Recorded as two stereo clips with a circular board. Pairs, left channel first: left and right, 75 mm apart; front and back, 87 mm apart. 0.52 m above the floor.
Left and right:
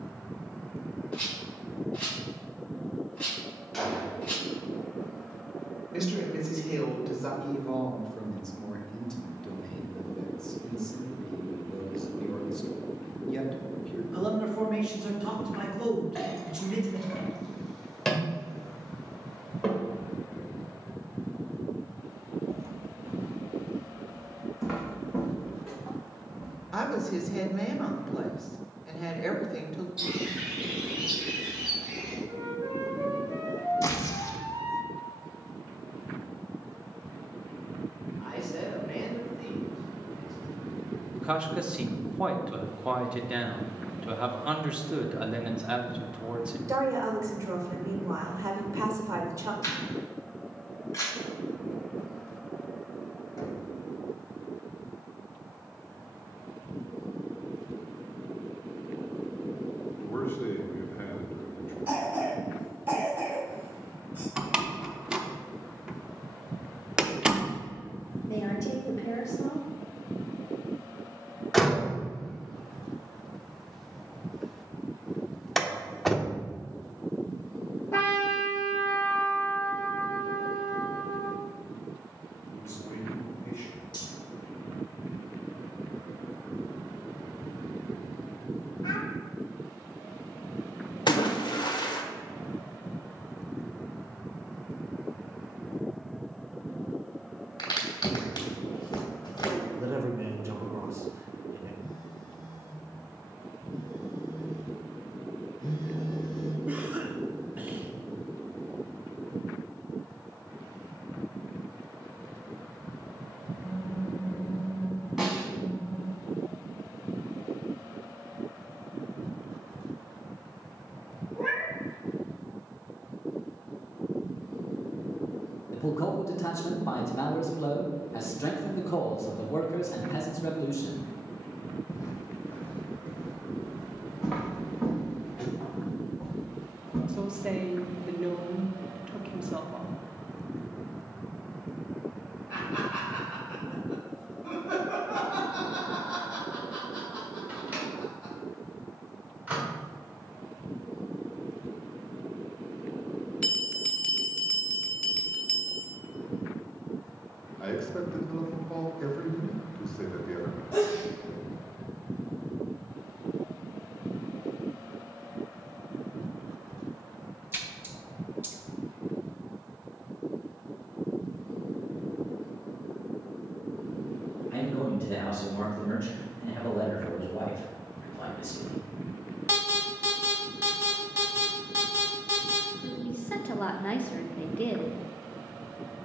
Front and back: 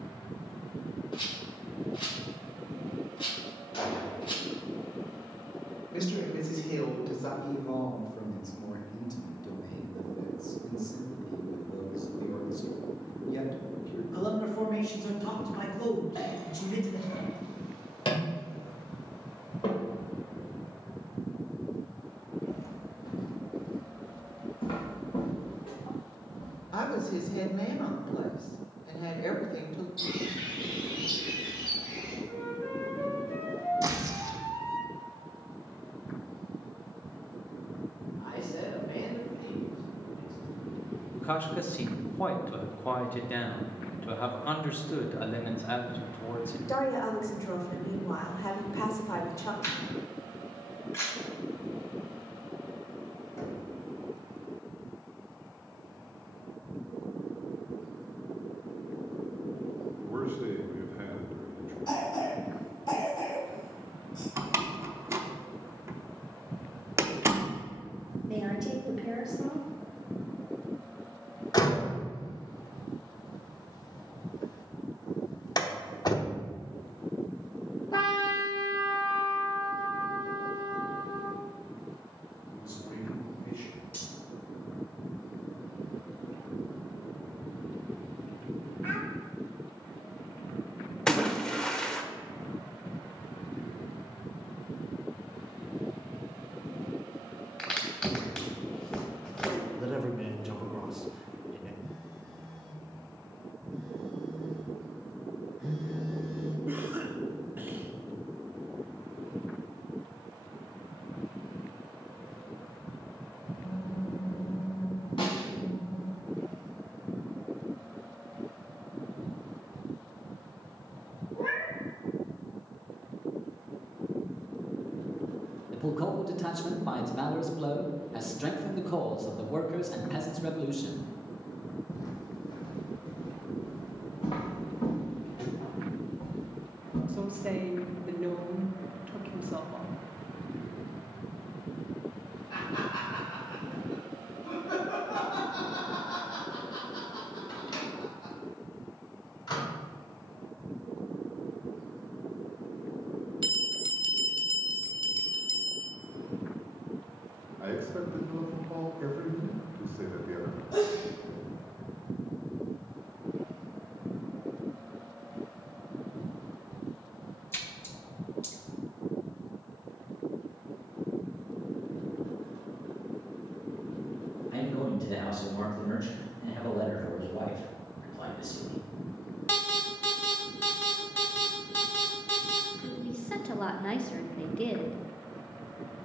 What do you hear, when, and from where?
1.1 s a rattle: 15° left, 2.5 m
3.7 s a gunshot: 5° left, 1.6 m
5.9 s a woman speaking: 5° right, 2 m
7.4 s a man speaking: 15° left, 1.1 m
14.1 s a man speaking: 15° right, 1.9 m
16.1 s a clink: 5° left, 1.3 m
22.5 s footsteps: 55° right, 0.8 m; by 26.6 s 5° left, 3.5 m
26.7 s a woman speaking: 5° left, 1.2 m
30.0 s a bird: 10° right, 2.5 m
32.3 s a flute: 55° right, 1.9 m
33.8 s tearing paper: 135° left, 0.8 m
38.2 s a man speaking: straight ahead, 1.6 m
41.1 s a man speaking: 35° right, 0.7 m
46.7 s a woman speaking: 50° right, 1.3 m
49.6 s a camera shutter: 50° left, 2 m
53.4 s knocking: 50° left, 1.9 m
60.0 s a man speaking: 130° left, 0.9 m
61.9 s a cough: 25° right, 2.5 m
64.4 s a door slam: 160° right, 0.6 m
68.3 s a woman speaking: 100° left, 0.8 m
71.5 s a door slam: 5° left, 0.7 m
77.9 s a trumpet: 35° left, 1.8 m
82.5 s a man speaking: 35° left, 2.5 m
83.9 s cutlery clinking: 75° left, 2.5 m
88.8 s a child speaking: 65° left, 1.8 m
91.1 s a splash: 80° left, 0.6 m
97.6 s a crack: 80° left, 2.5 m
99.8 s a man speaking: 100° right, 0.9 m
101.8 s a phone buzzing: 95° left, 1.6 m
106.7 s a cough: 135° right, 0.7 m
113.6 s typing on a keyboard: 40° left, 0.8 m
115.2 s a snare drum: 5° right, 2.5 m
121.3 s a cat meowing: 10° right, 2 m
125.7 s a man speaking: 85° left, 0.8 m
131.9 s footsteps: 50° left, 1.2 m; by 137.0 s 5° right, 5 m
137.1 s a woman speaking: 140° right, 0.6 m
142.5 s laughter: 15° right, 1.8 m
147.5 s a microwave: 25° right, 1.7 m
153.4 s a bell: 165° left, 1.1 m
157.6 s a man speaking: 160° left, 0.8 m
160.7 s a sneeze: 20° left, 2 m
167.5 s a splash: 45° right, 0.7 m
174.5 s a man speaking: 25° left, 2.0 m
179.5 s an alarm: 55° right, 1.7 m
182.8 s a woman speaking: 60° left, 0.7 m